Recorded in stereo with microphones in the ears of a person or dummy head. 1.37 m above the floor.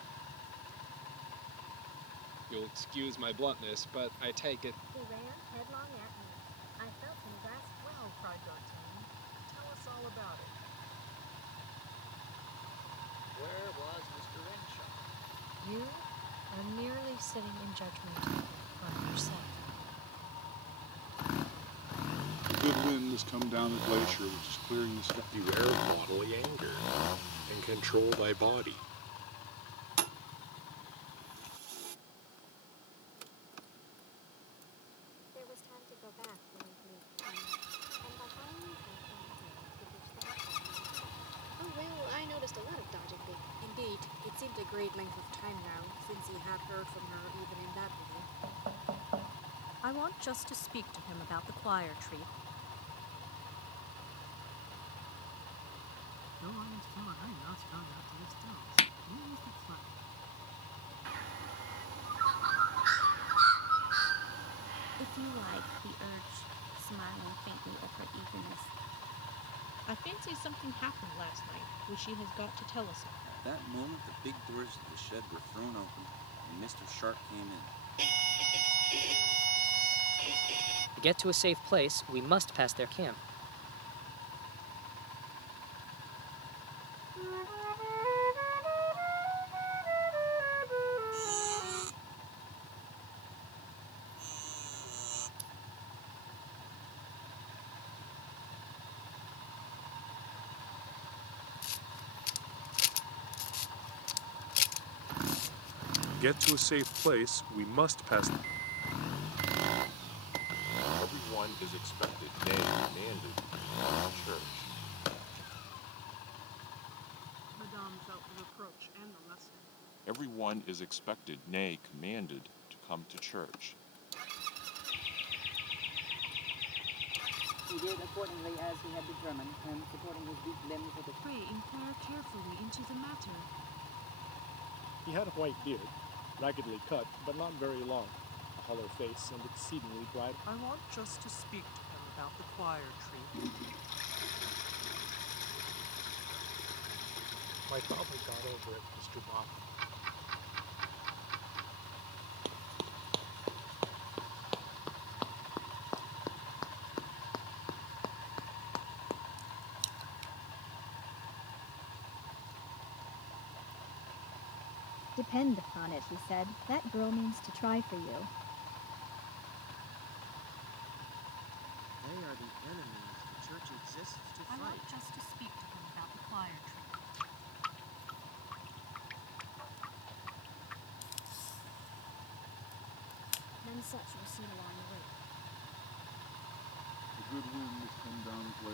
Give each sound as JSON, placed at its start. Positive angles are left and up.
{"t": 2.5, "sound": "a man speaking", "side_deg": -50}
{"t": 4.9, "sound": "a woman speaking", "side_deg": -60}
{"t": 7.8, "sound": "a woman speaking", "side_deg": -75}
{"t": 13.3, "sound": "a man speaking", "side_deg": 40}
{"t": 15.6, "sound": "a woman speaking", "side_deg": -65}
{"t": 22.5, "sound": "a man speaking", "side_deg": -40}
{"t": 25.3, "sound": "a man speaking", "side_deg": -85}
{"t": 30.0, "sound": "a thud", "side_deg": -55}
{"t": 35.3, "sound": "a woman speaking", "side_deg": 15}
{"t": 41.6, "sound": "a woman speaking", "side_deg": -50}
{"t": 43.6, "sound": "a woman speaking", "side_deg": -55}
{"t": 48.4, "sound": "knocking", "side_deg": -50}
{"t": 49.8, "sound": "a woman speaking", "side_deg": 65}
{"t": 56.4, "sound": "a man speaking", "side_deg": -75}
{"t": 58.8, "sound": "hammering", "side_deg": 40}
{"t": 61.0, "sound": "a bird", "side_deg": -65}
{"t": 65.0, "sound": "a woman speaking", "side_deg": -80}
{"t": 69.9, "sound": "a woman speaking", "side_deg": 45}
{"t": 73.2, "sound": "a man speaking", "side_deg": -65}
{"t": 78.0, "sound": "a violin", "side_deg": -50}
{"t": 81.0, "sound": "a man speaking", "side_deg": -55}
{"t": 87.2, "sound": "a flute", "side_deg": -15}
{"t": 91.1, "sound": "a squeak", "side_deg": -70}
{"t": 95.4, "sound": "scissors", "side_deg": -35}
{"t": 101.6, "sound": "a camera shutter", "side_deg": 55}
{"t": 106.1, "sound": "a man speaking", "side_deg": -65}
{"t": 108.4, "sound": "a microwave", "side_deg": -60}
{"t": 111.0, "sound": "a man speaking", "side_deg": 35}
{"t": 117.6, "sound": "a woman speaking", "side_deg": -20}
{"t": 120.1, "sound": "a man speaking", "side_deg": 45}
{"t": 124.9, "sound": "laughter", "side_deg": 50}
{"t": 127.7, "sound": "a man speaking", "side_deg": 15}
{"t": 131.2, "sound": "a woman speaking", "side_deg": -85}
{"t": 135.1, "sound": "a man speaking", "side_deg": 40}
{"t": 140.5, "sound": "a woman speaking", "side_deg": 65}
{"t": 143.3, "sound": "a toilet flushing", "side_deg": 50}
{"t": 147.7, "sound": "a man speaking", "side_deg": -45}
{"t": 149.8, "sound": "ticking", "side_deg": -85}
{"t": 152.4, "sound": "running footsteps", "side_deg": -35}
{"t": 159.4, "sound": "a crack", "side_deg": -90}
{"t": 165.2, "sound": "a woman speaking", "side_deg": 55}
{"t": 172.0, "sound": "a man speaking", "side_deg": -75}
{"t": 174.5, "sound": "a woman speaking", "side_deg": -50}
{"t": 176.9, "sound": "a running tap", "side_deg": 5}
{"t": 181.0, "sound": "tape being pulled", "side_deg": 45}
{"t": 183.6, "sound": "a woman speaking", "side_deg": 45}
{"t": 187.2, "sound": "a man speaking", "side_deg": 15}